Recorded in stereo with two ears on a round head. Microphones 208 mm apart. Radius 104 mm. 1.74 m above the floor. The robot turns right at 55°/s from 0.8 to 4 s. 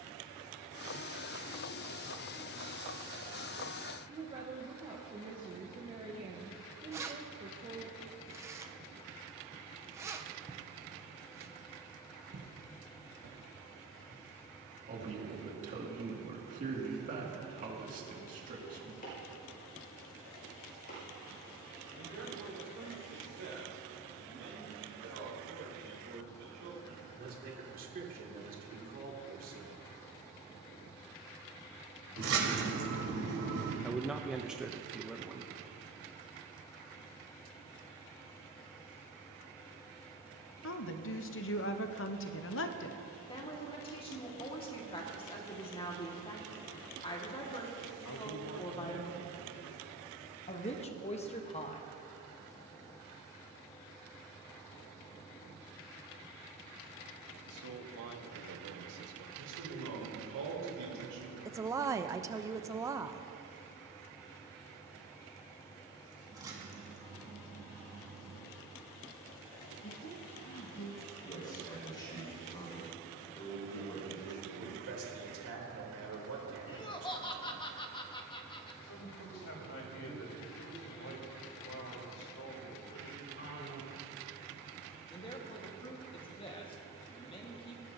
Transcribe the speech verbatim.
I'll be able to tell you more clearly that how this still strikes me. And therefore the priest suggests many better authority towards the children. Let's make a prescription that is to be called for soon. I would not be understood if you led one. How the deuce did you ever come to get elected? Family limitation will always be practiced as it is now being practiced, either by birth, alone, or by oath. A rich oyster pie. So logical the voting system. Mister Malone, call to the attention of the... It's a lie. I tell you, it's a lie. Yes, I am Chief Mother. There will be no repetition. We press the attack no matter what damage. Some folks have an idea that equals and white flour and salt will create harmony. And therefore the fruit is best, many keep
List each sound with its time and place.
4.1 s a woman speaking: 20° right (ahead or behind), 1.1 m
6.9 s keys jangling: 15° right (ahead or behind), 0.7 m
10.5 s footsteps: 15° right (ahead or behind), 1.8 m; by 15.2 s 65° right (ahead or behind), 5.5 m
14.9 s a man speaking: 35° right (ahead or behind), 2.5 m
19.0 s chopping: 40° left (ahead or behind), 5.5 m
21.9 s a man speaking: 75° right (ahead or behind), 5.5 m
27.1 s a man speaking: 40° right (ahead or behind), 2.5 m
32.2 s a splash: 60° right (ahead or behind), 4 m
33.8 s a man speaking: 5° right (ahead or behind), 0.6 m
40.6 s a woman speaking: 55° left (ahead or behind), 0.9 m
43.3 s a woman speaking: 25° left (ahead or behind), 1.9 m
48.0 s a man speaking: 65° left (ahead or behind), 1.2 m
50.5 s a woman speaking: 30° left (ahead or behind), 1.1 m
57.5 s a man speaking: 65° right (ahead or behind), 1.5 m
59.4 s a man speaking: 85° right, 4.5 m
61.5 s a woman speaking: 15° right (ahead or behind), 0.7 m
66.3 s a splash: 20° right (ahead or behind), 2.5 m
69.8 s a woman speaking: 50° left (ahead or behind), 1.9 m
71.2 s a man speaking: 20° left (ahead or behind), 4.5 m
74.4 s a man speaking: 65° right (ahead or behind), 3.5 m
76.7 s laughter: 20° left (ahead or behind), 1.2 m
78.8 s a man speaking: 70° left (ahead or behind), 3.5 m
83.4 s a man speaking: 60° left (ahead or behind), 4 m
85.1 s a man speaking: 25° left (ahead or behind), 1.6 m